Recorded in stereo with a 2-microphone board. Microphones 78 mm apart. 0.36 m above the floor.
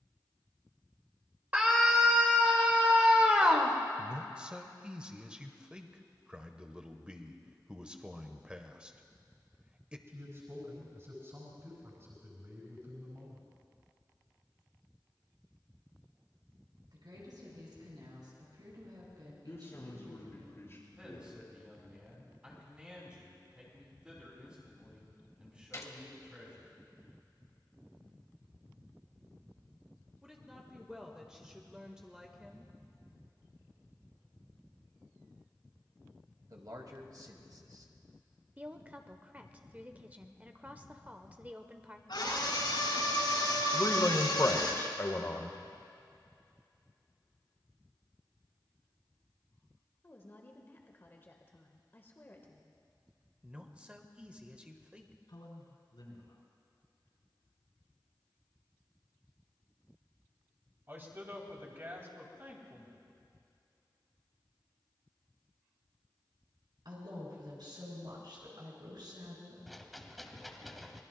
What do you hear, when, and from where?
1.5 s a scream: 20° right (ahead or behind), 1.5 m; by 3.8 s 15° right (ahead or behind), 1.4 m
4.0 s a man speaking: 15° right (ahead or behind), 1.0 m
10.1 s a man speaking: 35° right (ahead or behind), 4.5 m
16.9 s a woman speaking: 65° right (ahead or behind), 7 m
19.5 s a man speaking: 35° left (ahead or behind), 5 m
21.0 s a man speaking: 15° right (ahead or behind), 3 m
25.7 s a gunshot: 45° left (ahead or behind), 1.4 m
30.2 s a woman speaking: 10° right (ahead or behind), 1.2 m
36.5 s a man speaking: 55° right (ahead or behind), 1.7 m
38.6 s a woman speaking: 20° right (ahead or behind), 0.8 m
42.1 s a scream: 80° left, 7.5 m
43.7 s a man speaking: 35° left (ahead or behind), 1.2 m
50.0 s a woman speaking: 30° left (ahead or behind), 1.1 m
53.4 s a man speaking: 15° right (ahead or behind), 1.1 m
55.3 s a man speaking: 75° left (ahead or behind), 6 m
60.9 s a man speaking: 30° right (ahead or behind), 2.5 m
66.8 s a man speaking: 65° right (ahead or behind), 5.5 m
69.7 s a rattle: centre (ahead or behind), 1.0 m